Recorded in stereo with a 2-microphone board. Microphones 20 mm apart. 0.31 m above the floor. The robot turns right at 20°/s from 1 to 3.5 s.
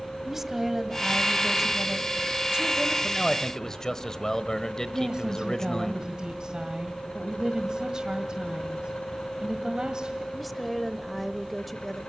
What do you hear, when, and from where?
0.2 s a woman speaking: 160° right, 2 m; by 2.9 s 120° right, 2 m
3.0 s a man speaking: 35° left (ahead or behind), 1.2 m; by 5.9 s 30° left (ahead or behind), 1.2 m
4.9 s a woman speaking: 45° right (ahead or behind), 1.6 m
10.3 s a woman speaking: 5° left (ahead or behind), 0.9 m